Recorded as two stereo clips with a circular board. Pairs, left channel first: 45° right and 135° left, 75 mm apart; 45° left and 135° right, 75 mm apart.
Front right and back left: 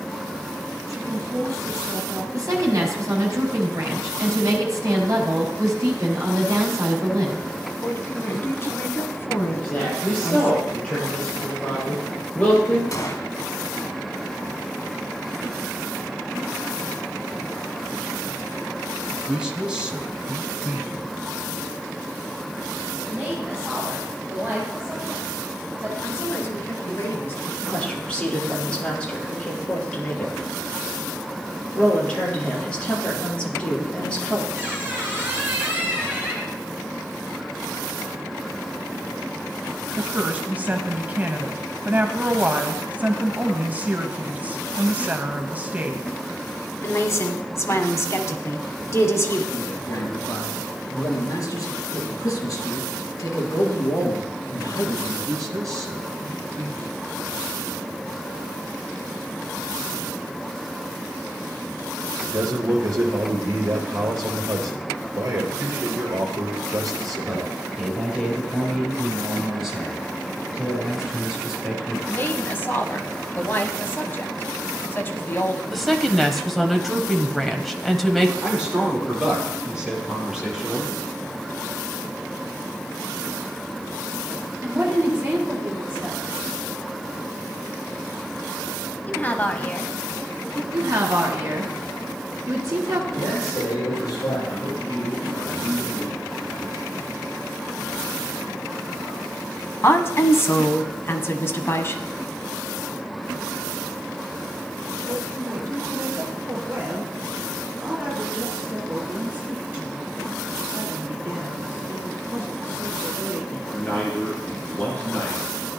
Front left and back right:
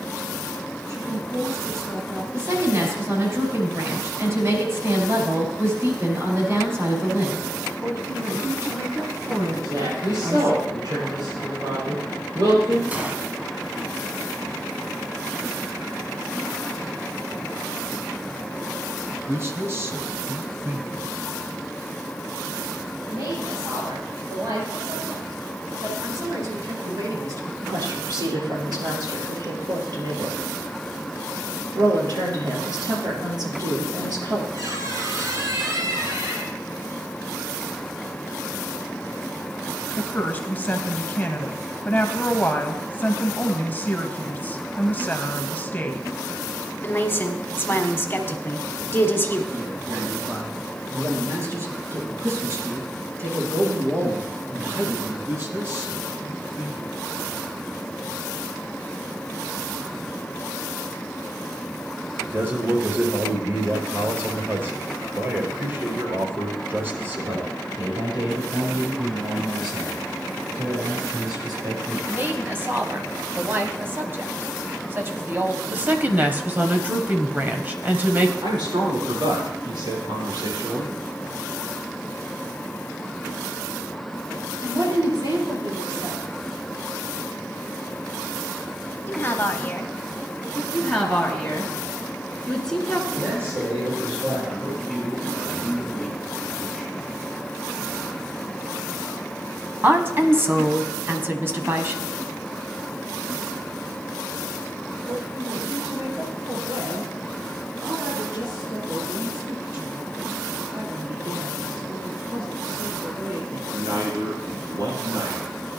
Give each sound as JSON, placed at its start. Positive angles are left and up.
{"t": 0.9, "sound": "a woman speaking", "azimuth_deg": 175, "distance_m": 5.5}
{"t": 2.3, "sound": "a woman speaking", "azimuth_deg": 175, "distance_m": 5.0}
{"t": 7.8, "sound": "a woman speaking", "azimuth_deg": -95, "distance_m": 1.7}
{"t": 9.5, "sound": "a woman speaking", "azimuth_deg": -115, "distance_m": 6.5}
{"t": 12.9, "sound": "a gunshot", "azimuth_deg": -75, "distance_m": 1.1}
{"t": 19.3, "sound": "a man speaking", "azimuth_deg": -155, "distance_m": 1.4}
{"t": 23.1, "sound": "a woman speaking", "azimuth_deg": -155, "distance_m": 5.0}
{"t": 26.0, "sound": "a man speaking", "azimuth_deg": -105, "distance_m": 4.5}
{"t": 27.6, "sound": "a woman speaking", "azimuth_deg": -120, "distance_m": 4.5}
{"t": 34.5, "sound": "a squeak", "azimuth_deg": -165, "distance_m": 7.0}
{"t": 40.0, "sound": "a woman speaking", "azimuth_deg": 85, "distance_m": 1.3}
{"t": 46.8, "sound": "a woman speaking", "azimuth_deg": -5, "distance_m": 1.5}
{"t": 49.5, "sound": "a man speaking", "azimuth_deg": -85, "distance_m": 4.0}
{"t": 55.2, "sound": "a man speaking", "azimuth_deg": 170, "distance_m": 3.0}
{"t": 62.2, "sound": "a man speaking", "azimuth_deg": 170, "distance_m": 4.0}
{"t": 67.2, "sound": "a man speaking", "azimuth_deg": -140, "distance_m": 5.5}
{"t": 72.1, "sound": "a woman speaking", "azimuth_deg": -95, "distance_m": 1.6}
{"t": 75.7, "sound": "a woman speaking", "azimuth_deg": -135, "distance_m": 1.1}
{"t": 78.4, "sound": "a man speaking", "azimuth_deg": -145, "distance_m": 5.5}
{"t": 84.6, "sound": "a woman speaking", "azimuth_deg": -160, "distance_m": 5.5}
{"t": 89.1, "sound": "a woman speaking", "azimuth_deg": 5, "distance_m": 1.3}
{"t": 90.7, "sound": "a woman speaking", "azimuth_deg": 125, "distance_m": 2.0}
{"t": 93.1, "sound": "a man speaking", "azimuth_deg": -80, "distance_m": 6.5}
{"t": 94.5, "sound": "a man speaking", "azimuth_deg": -60, "distance_m": 4.5}
{"t": 99.8, "sound": "a woman speaking", "azimuth_deg": -90, "distance_m": 1.4}
{"t": 105.1, "sound": "a woman speaking", "azimuth_deg": 180, "distance_m": 5.5}
{"t": 106.7, "sound": "a woman speaking", "azimuth_deg": -165, "distance_m": 4.5}
{"t": 113.5, "sound": "a man speaking", "azimuth_deg": -115, "distance_m": 3.0}